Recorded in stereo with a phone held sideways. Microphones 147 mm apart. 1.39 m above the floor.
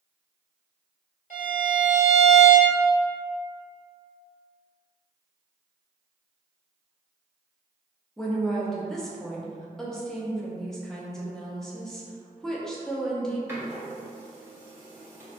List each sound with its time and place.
1.3 s a violin: 60° left (ahead or behind), 1.3 m
8.2 s a woman speaking: 5° left (ahead or behind), 0.6 m
13.5 s a door slam: 15° right (ahead or behind), 0.8 m